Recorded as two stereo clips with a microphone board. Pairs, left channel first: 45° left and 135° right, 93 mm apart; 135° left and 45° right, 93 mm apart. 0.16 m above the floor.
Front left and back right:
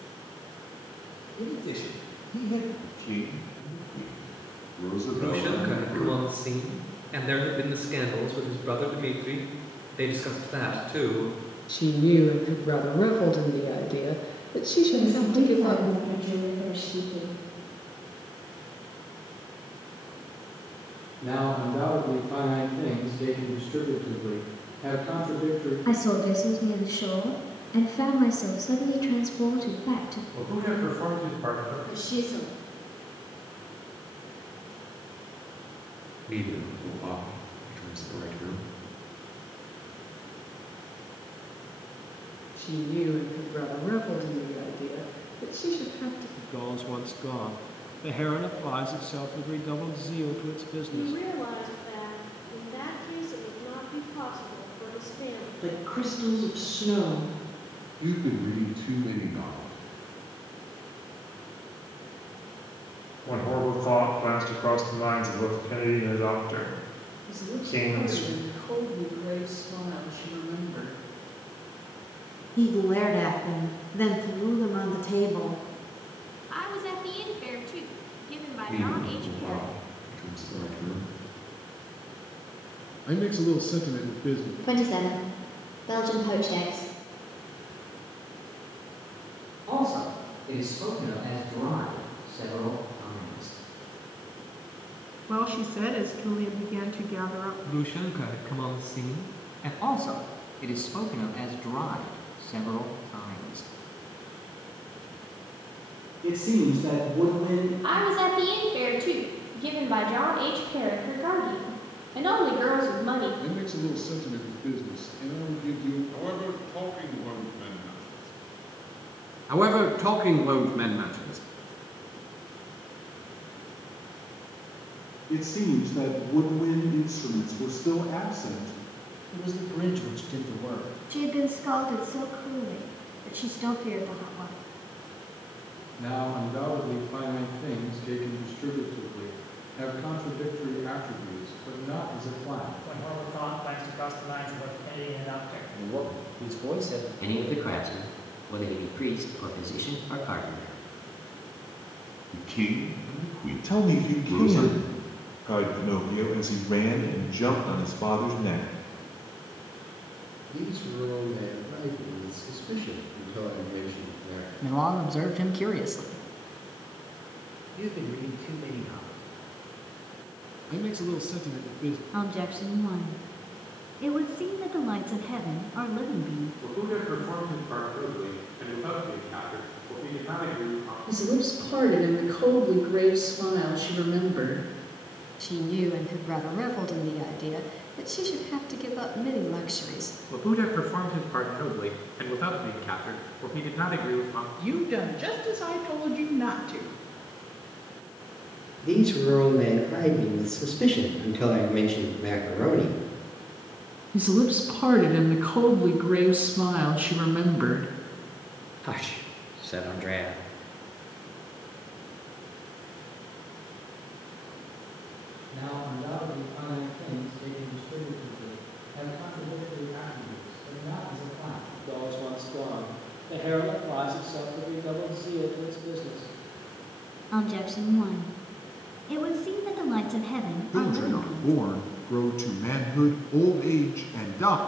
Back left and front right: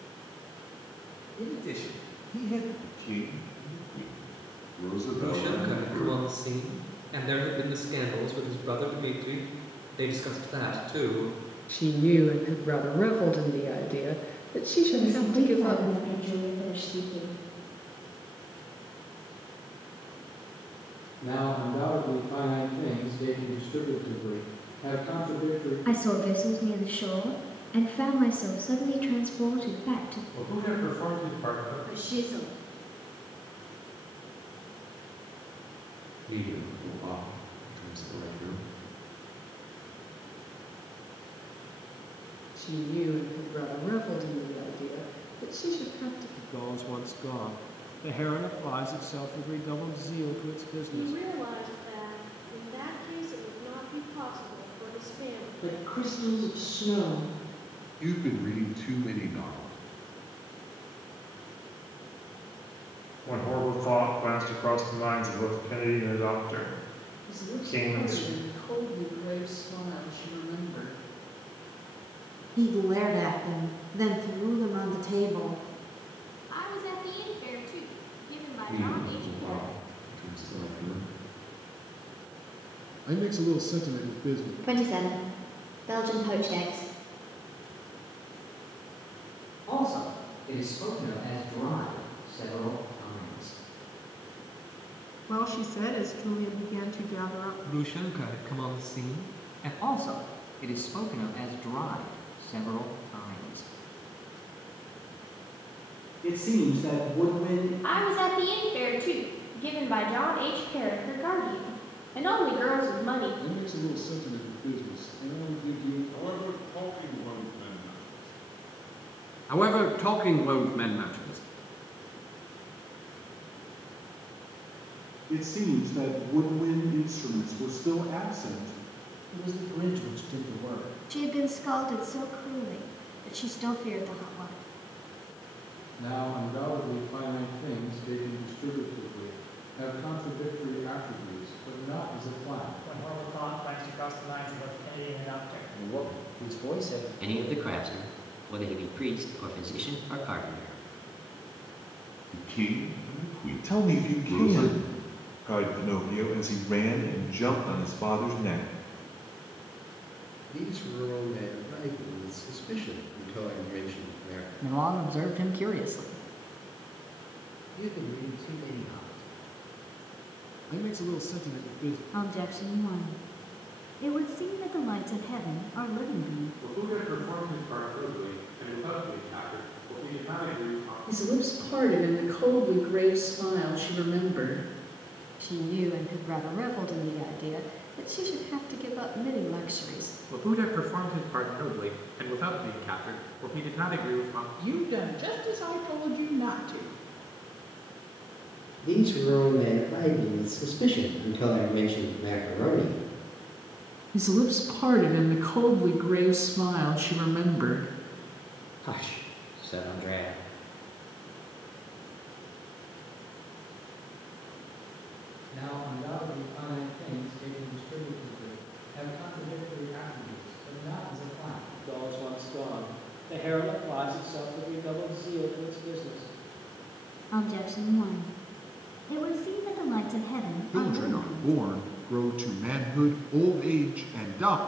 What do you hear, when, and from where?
1.4 s a man speaking: 75° left, 5.5 m; by 2.7 s 65° left, 7 m
2.8 s a man speaking: 90° left, 4 m
5.1 s a man speaking: 70° right, 3 m
11.7 s a woman speaking: 65° left, 2 m
14.9 s a woman speaking: 155° right, 4 m
21.2 s a man speaking: 140° left, 4 m
25.9 s a woman speaking: 70° left, 2 m
30.3 s a man speaking: 175° left, 6 m
31.9 s a woman speaking: 20° left, 2.5 m
36.3 s a man speaking: 55° right, 3 m
42.6 s a woman speaking: 105° left, 2 m
46.4 s a man speaking: 110° left, 1.1 m
50.9 s a woman speaking: straight ahead, 3 m
55.6 s a woman speaking: 140° left, 2.5 m
58.0 s a man speaking: 140° right, 3 m
63.3 s a man speaking: 85° left, 4 m
67.3 s a woman speaking: 175° left, 6.5 m
72.6 s a woman speaking: 10° right, 1.9 m
76.5 s a woman speaking: 130° left, 2.5 m
78.7 s a man speaking: 45° right, 3 m
83.1 s a man speaking: 20° right, 1.5 m
84.6 s a woman speaking: 15° left, 3.5 m
89.7 s a man speaking: 175° right, 6 m
95.3 s a woman speaking: 165° left, 1.5 m
97.7 s a man speaking: 70° left, 1.1 m
99.8 s a man speaking: 100° left, 1.5 m
106.2 s a man speaking: 155° right, 4 m
107.8 s a woman speaking: 160° right, 4.5 m
113.4 s a man speaking: 125° left, 2.5 m
116.1 s a man speaking: 135° left, 4.5 m
119.5 s a man speaking: 170° right, 1.6 m
125.3 s a man speaking: 5° left, 3 m
129.3 s a man speaking: 40° right, 3.5 m
131.1 s a woman speaking: 140° right, 1.6 m
136.0 s a man speaking: 125° left, 3 m
142.8 s a man speaking: 95° left, 6 m
145.7 s a man speaking: 175° left, 3 m
147.2 s a man speaking: 25° left, 1.9 m
152.3 s a man speaking: 150° left, 1.7 m
153.6 s a man speaking: 75° left, 3 m
160.5 s a man speaking: 140° right, 3.5 m
164.6 s a man speaking: 55° right, 1.0 m
167.8 s a man speaking: 160° left, 3.5 m
170.7 s a man speaking: 165° left, 1.3 m
172.1 s a woman speaking: 165° left, 1.4 m
176.6 s a man speaking: 65° right, 5 m
181.1 s a woman speaking: 100° right, 3.5 m
185.4 s a woman speaking: 35° right, 1.2 m
190.3 s a man speaking: 5° right, 1.9 m
194.6 s a woman speaking: 60° right, 2.5 m
198.8 s a man speaking: 130° left, 4.5 m
204.1 s a woman speaking: 75° right, 1.6 m
208.8 s a man speaking: 135° left, 2 m
215.5 s a man speaking: 140° right, 5 m
221.7 s a man speaking: 115° right, 4 m
227.3 s a woman speaking: 130° left, 1.7 m
230.7 s a man speaking: 15° left, 1.2 m